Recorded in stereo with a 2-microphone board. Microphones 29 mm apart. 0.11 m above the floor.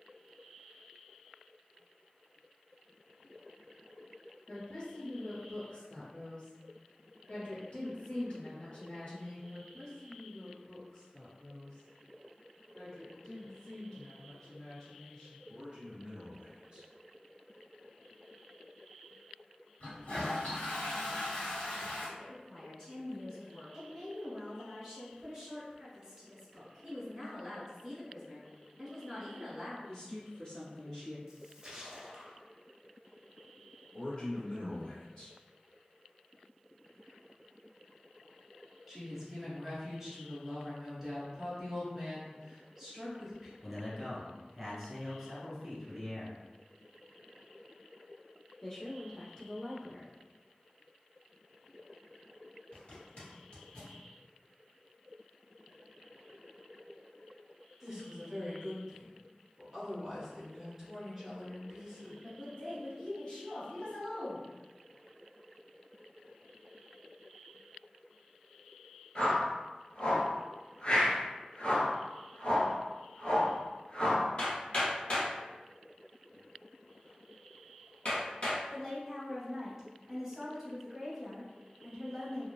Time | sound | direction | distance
4.5 | a woman speaking | 35° left (ahead or behind) | 1.9 m
9.5 | a woman speaking | 15° left (ahead or behind) | 2.0 m
15.5 | a man speaking | 35° right (ahead or behind) | 1.2 m
19.8 | a toilet flushing | 50° left (ahead or behind) | 1.4 m
22.2 | a woman speaking | 15° left (ahead or behind) | 1.3 m
23.7 | a woman speaking | 5° right (ahead or behind) | 1.7 m
26.8 | a woman speaking | 15° right (ahead or behind) | 1.7 m
29.9 | a woman speaking | 25° left (ahead or behind) | 1.5 m
31.3 | a splash | 25° right (ahead or behind) | 0.9 m
33.9 | a man speaking | 30° left (ahead or behind) | 1.9 m
38.9 | a woman speaking | 15° right (ahead or behind) | 1.7 m
43.6 | a man speaking | 5° right (ahead or behind) | 1.2 m
48.6 | a woman speaking | 25° left (ahead or behind) | 1.4 m
52.7 | a zipper | 45° left (ahead or behind) | 1.6 m
57.8 | a woman speaking | 15° right (ahead or behind) | 1.7 m
62.2 | a woman speaking | 40° left (ahead or behind) | 1.9 m
69.2 | a whoosh | 40° left (ahead or behind) | 1.0 m
74.4 | hammering | 40° left (ahead or behind) | 1.9 m
78.7 | a woman speaking | 10° right (ahead or behind) | 1.4 m